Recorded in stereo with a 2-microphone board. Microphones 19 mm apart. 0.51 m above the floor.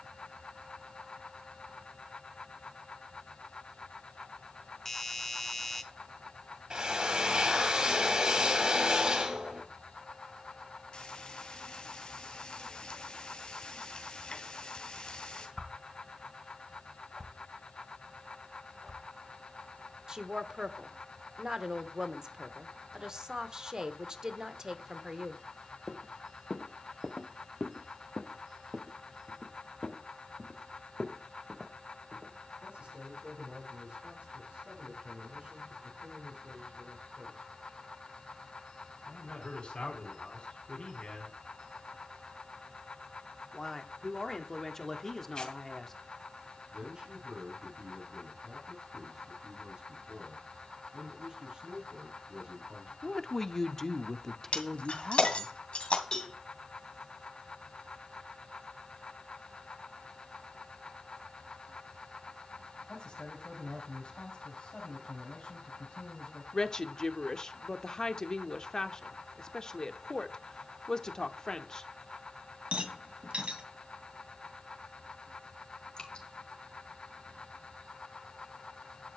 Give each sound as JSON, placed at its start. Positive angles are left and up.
{"t": 4.8, "sound": "a doorbell", "side_deg": 20, "distance_m": 1.2}
{"t": 6.7, "sound": "a drill", "side_deg": -45, "distance_m": 1.9}
{"t": 10.9, "sound": "frying", "side_deg": 50, "distance_m": 2.5}
{"t": 15.6, "sound": "a whoosh", "side_deg": -10, "distance_m": 2.5}
{"t": 20.1, "sound": "a woman speaking", "side_deg": -35, "distance_m": 1.1}
{"t": 25.9, "sound": "footsteps", "side_deg": 15, "distance_m": 2.5}
{"t": 32.6, "sound": "a man speaking", "side_deg": -80, "distance_m": 6.0}
{"t": 39.1, "sound": "a man speaking", "side_deg": 65, "distance_m": 4.5}
{"t": 43.5, "sound": "a man speaking", "side_deg": 25, "distance_m": 1.4}
{"t": 45.4, "sound": "tearing paper", "side_deg": 45, "distance_m": 2.0}
{"t": 46.7, "sound": "a man speaking", "side_deg": -65, "distance_m": 3.5}
{"t": 53.0, "sound": "a woman speaking", "side_deg": 25, "distance_m": 0.7}
{"t": 54.5, "sound": "breaking glass", "side_deg": 80, "distance_m": 2.5}
{"t": 56.1, "sound": "a cowbell", "side_deg": 35, "distance_m": 2.0}
{"t": 62.9, "sound": "a man speaking", "side_deg": 55, "distance_m": 3.0}
{"t": 66.5, "sound": "a woman speaking", "side_deg": 40, "distance_m": 0.9}
{"t": 72.7, "sound": "a rattle", "side_deg": -70, "distance_m": 2.0}
{"t": 76.0, "sound": "dripping", "side_deg": 50, "distance_m": 3.5}